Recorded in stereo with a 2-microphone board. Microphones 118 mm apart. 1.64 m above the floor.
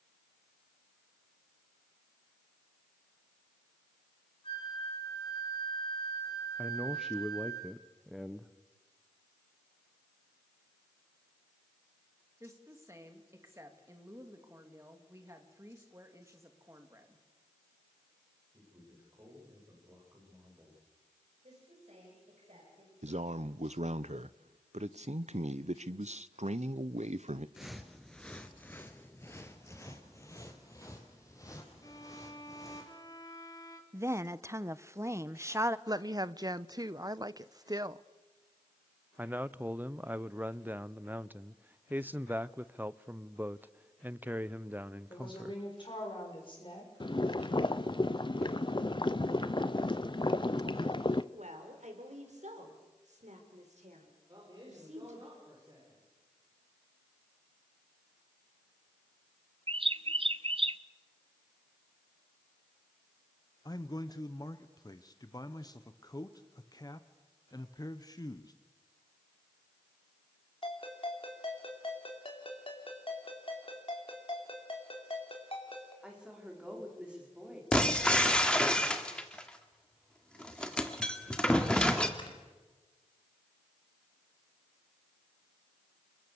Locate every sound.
4.4 s a flute: 45° left (ahead or behind), 9.5 m
6.6 s a man speaking: 5° right (ahead or behind), 0.8 m
12.4 s a woman speaking: 25° right (ahead or behind), 2.5 m
18.5 s a man speaking: 30° right (ahead or behind), 9 m
21.4 s a woman speaking: 70° right (ahead or behind), 7.5 m
23.0 s a man speaking: 75° right (ahead or behind), 0.7 m
27.6 s footsteps: 5° right (ahead or behind), 1.7 m; by 32.8 s 25° left (ahead or behind), 5.5 m
31.8 s a violin: 30° left (ahead or behind), 2.5 m
33.9 s a woman speaking: 25° right (ahead or behind), 0.7 m
35.9 s a woman speaking: 35° right (ahead or behind), 0.6 m
39.2 s a man speaking: 15° right (ahead or behind), 0.6 m
45.1 s a woman speaking: 45° left (ahead or behind), 7 m
47.0 s boiling: 40° left (ahead or behind), 0.6 m
51.3 s a woman speaking: 85° right, 4.5 m
54.3 s a man speaking: 35° right (ahead or behind), 6 m
59.7 s a bird: 50° right (ahead or behind), 0.5 m
63.6 s a man speaking: 35° left (ahead or behind), 1.0 m
70.6 s a ringtone: 50° left (ahead or behind), 3.5 m
76.0 s a woman speaking: 10° right (ahead or behind), 5.5 m
77.7 s breaking glass: 10° left (ahead or behind), 1.7 m
82.2 s snoring: 45° left (ahead or behind), 4 m